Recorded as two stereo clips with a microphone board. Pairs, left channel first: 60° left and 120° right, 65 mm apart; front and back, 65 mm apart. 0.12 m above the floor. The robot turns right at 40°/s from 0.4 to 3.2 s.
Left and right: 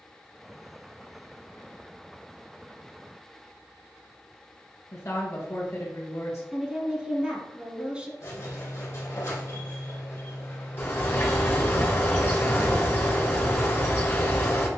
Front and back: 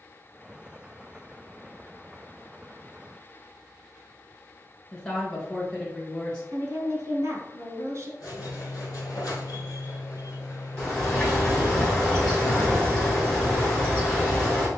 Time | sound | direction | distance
4.9 | a woman speaking | 70° left | 1.9 m
6.5 | a woman speaking | 175° left | 1.5 m
8.2 | a squeak | 30° left | 2 m
10.8 | a bird | 70° left | 1.5 m